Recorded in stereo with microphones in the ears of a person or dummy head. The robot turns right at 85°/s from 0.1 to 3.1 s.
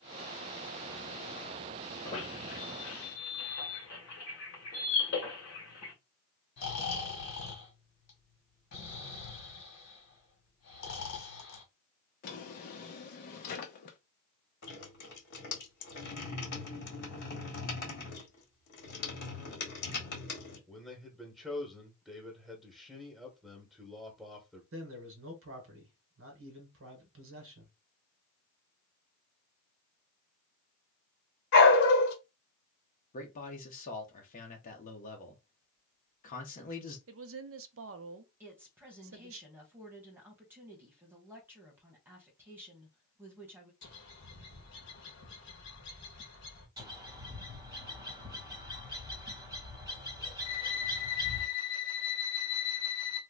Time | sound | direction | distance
2.0 | a squeak | 20° left (ahead or behind) | 1.9 m
6.6 | snoring | 55° left (ahead or behind) | 1.8 m
12.2 | a drawer | 35° left (ahead or behind) | 0.5 m
14.6 | dripping | 60° left (ahead or behind) | 1.6 m
20.7 | a man speaking | 5° right (ahead or behind) | 0.9 m
24.7 | a man speaking | 60° right (ahead or behind) | 1.2 m
31.5 | a dog barking | 50° left (ahead or behind) | 1.3 m
33.1 | a man speaking | 45° left (ahead or behind) | 1.0 m
37.1 | a woman speaking | 60° right (ahead or behind) | 0.6 m
38.4 | a woman speaking | 10° right (ahead or behind) | 1.1 m
43.8 | a bird | 60° left (ahead or behind) | 1.3 m
46.8 | a bird | 20° right (ahead or behind) | 1.0 m
50.5 | a violin | 45° left (ahead or behind) | 0.9 m